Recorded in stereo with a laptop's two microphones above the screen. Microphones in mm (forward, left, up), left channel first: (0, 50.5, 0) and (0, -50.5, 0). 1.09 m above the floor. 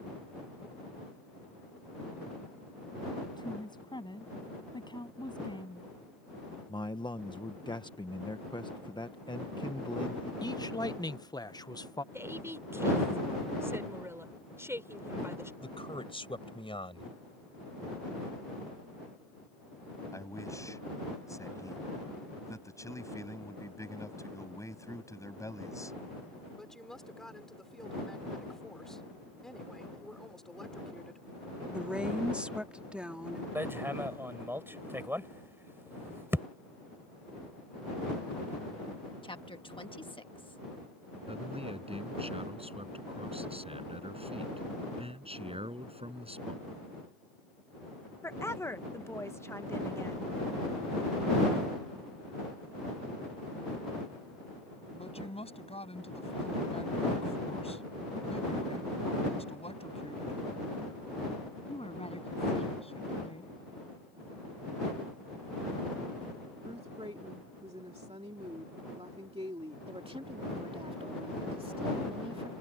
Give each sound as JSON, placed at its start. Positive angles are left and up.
{"t": 3.4, "sound": "a woman speaking", "side_deg": 50}
{"t": 6.7, "sound": "a man speaking", "side_deg": 50}
{"t": 10.4, "sound": "a man speaking", "side_deg": 40}
{"t": 12.1, "sound": "a woman speaking", "side_deg": -25}
{"t": 15.6, "sound": "a man speaking", "side_deg": 60}
{"t": 20.1, "sound": "a man speaking", "side_deg": 30}
{"t": 26.5, "sound": "a woman speaking", "side_deg": 5}
{"t": 31.7, "sound": "a woman speaking", "side_deg": -10}
{"t": 33.5, "sound": "hammering", "side_deg": -20}
{"t": 39.2, "sound": "a woman speaking", "side_deg": 60}
{"t": 41.3, "sound": "a man speaking", "side_deg": -75}
{"t": 48.2, "sound": "a woman speaking", "side_deg": 25}
{"t": 54.9, "sound": "a woman speaking", "side_deg": 80}
{"t": 61.7, "sound": "a woman speaking", "side_deg": 80}
{"t": 66.6, "sound": "a woman speaking", "side_deg": -80}
{"t": 69.9, "sound": "a woman speaking", "side_deg": -65}